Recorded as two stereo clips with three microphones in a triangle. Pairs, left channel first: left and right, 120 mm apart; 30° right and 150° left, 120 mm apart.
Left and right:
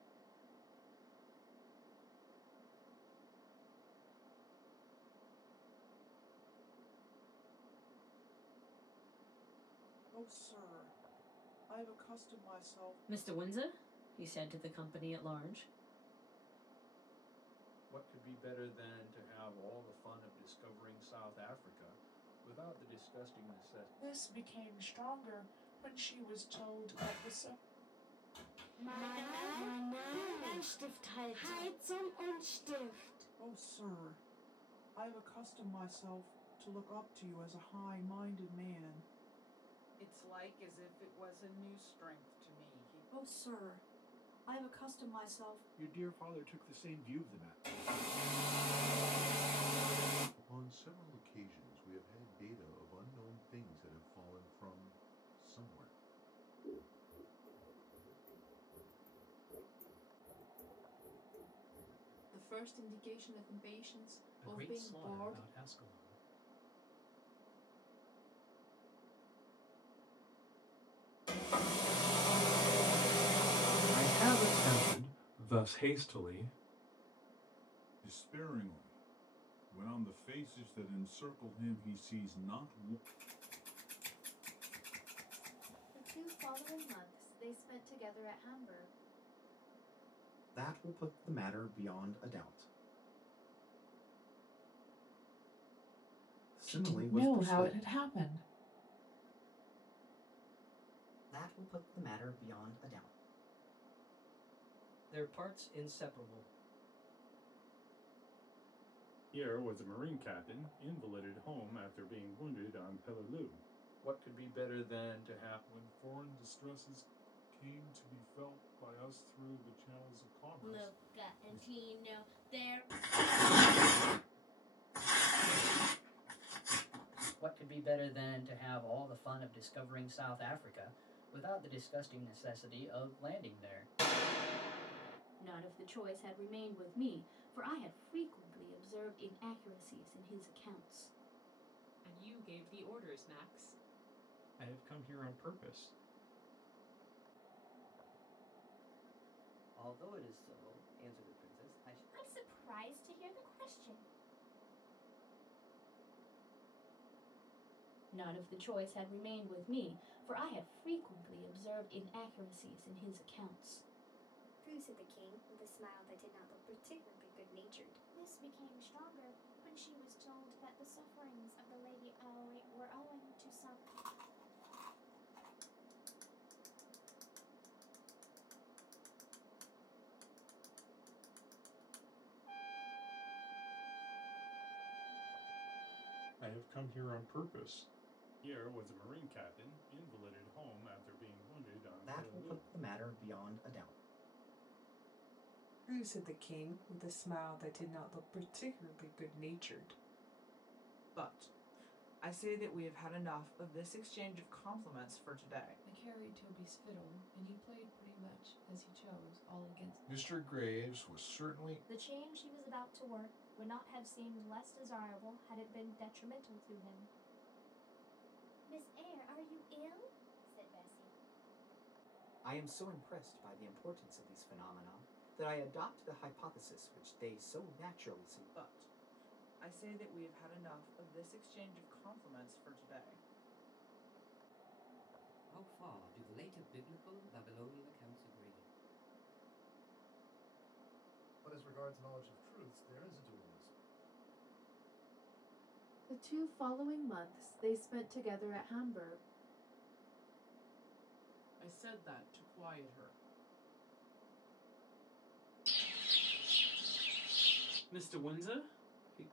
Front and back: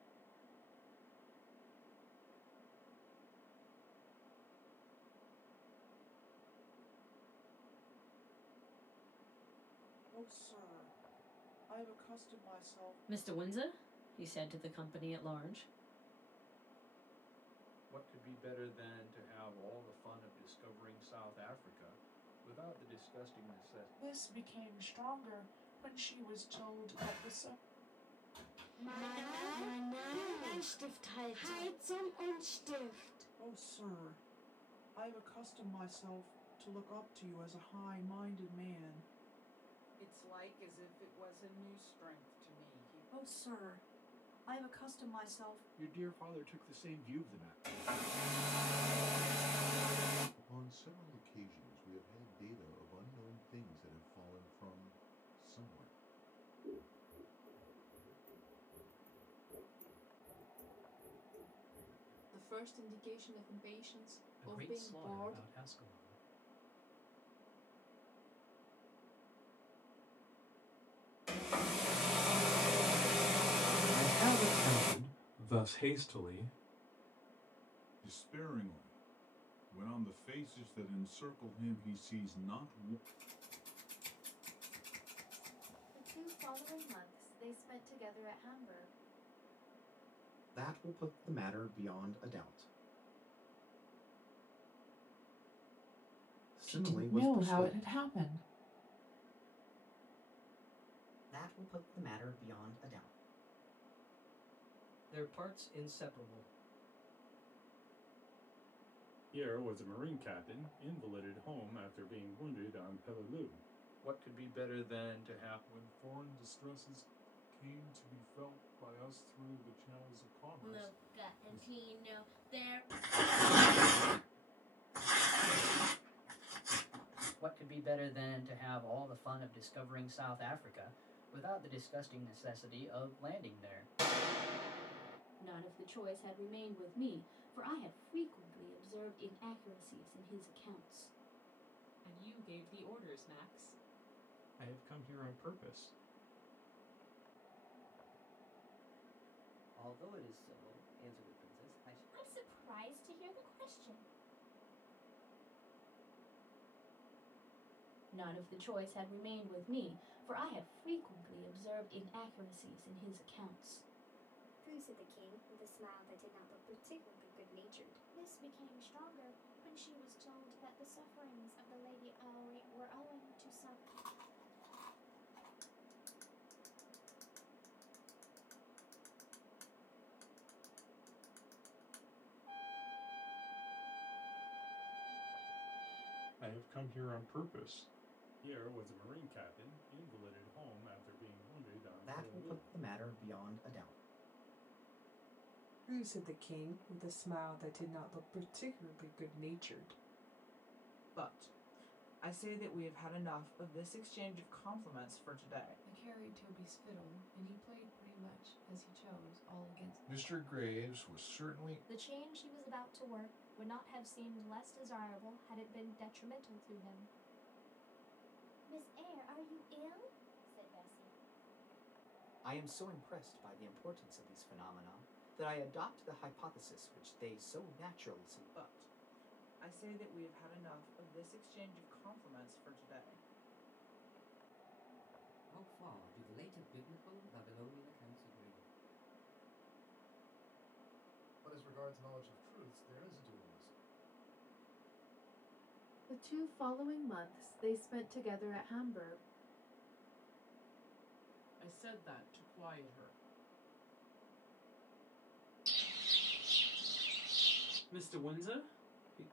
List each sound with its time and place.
10.1 s a woman speaking: 40° left, 1.4 m
13.1 s a woman speaking: 125° right, 1.4 m
17.9 s a man speaking: 85° left, 1.1 m
24.0 s a woman speaking: 110° left, 1.9 m
26.5 s a cupboard door: 115° left, 1.1 m
28.6 s a cupboard door: 140° right, 0.5 m
33.4 s a woman speaking: 55° left, 0.8 m
40.0 s a woman speaking: 25° left, 1.1 m
43.1 s a woman speaking: 65° left, 1.8 m
45.8 s a man speaking: 130° left, 0.8 m
47.6 s a hair dryer: 60° left, 1.6 m
50.4 s a man speaking: 15° right, 1.1 m
56.6 s scissors: 155° left, 0.8 m
62.3 s a woman speaking: 150° left, 1.0 m
64.4 s a man speaking: 45° left, 1.7 m
71.3 s a hair dryer: 65° left, 0.8 m
73.9 s a man speaking: 25° left, 1.3 m
78.0 s a man speaking: 125° right, 1.0 m
83.0 s scissors: 15° left, 0.8 m
85.9 s a woman speaking: 90° left, 1.9 m
90.5 s a man speaking: 95° left, 1.0 m
96.7 s a woman speaking: 85° left, 1.7 m
101.3 s a man speaking: 45° left, 2.0 m
105.1 s a man speaking: 145° right, 1.0 m
109.3 s a man speaking: 135° left, 0.8 m
114.0 s a man speaking: 55° left, 1.0 m
115.7 s a man speaking: 100° left, 1.4 m
120.6 s singing: 110° left, 1.6 m
122.9 s tearing paper: 130° left, 1.2 m
127.4 s a man speaking: 105° left, 1.7 m
134.0 s a gunshot: 100° left, 1.6 m
135.4 s a woman speaking: 15° left, 1.3 m
142.0 s a woman speaking: straight ahead, 1.3 m
144.6 s a man speaking: 160° right, 1.1 m
149.8 s a man speaking: 170° right, 1.0 m
152.1 s a woman speaking: straight behind, 1.3 m
158.1 s a woman speaking: 100° left, 1.9 m
164.6 s a woman speaking: 175° left, 1.2 m
168.1 s a woman speaking: 40° left, 1.6 m
173.9 s chewing: 55° right, 1.4 m
175.6 s cutlery clinking: 85° right, 0.7 m
182.5 s a trumpet: 115° left, 0.6 m
186.4 s a man speaking: 85° left, 1.6 m
188.4 s a man speaking: 175° right, 1.0 m
192.1 s a man speaking: 160° right, 0.9 m
195.9 s a woman speaking: straight behind, 1.4 m
201.2 s a woman speaking: straight ahead, 1.5 m
205.8 s a woman speaking: 95° left, 2.0 m
210.1 s a man speaking: 80° left, 1.5 m
211.9 s a woman speaking: 120° right, 0.9 m
218.7 s a woman speaking: 110° left, 1.6 m
222.4 s a man speaking: 60° left, 1.3 m
228.6 s a woman speaking: 170° left, 1.0 m
235.5 s a man speaking: straight ahead, 1.3 m
241.4 s a man speaking: 135° left, 1.3 m
246.1 s a woman speaking: 90° right, 1.2 m
251.6 s a woman speaking: 90° right, 1.0 m
255.7 s a bird: 155° right, 0.7 m
257.9 s a woman speaking: straight behind, 1.3 m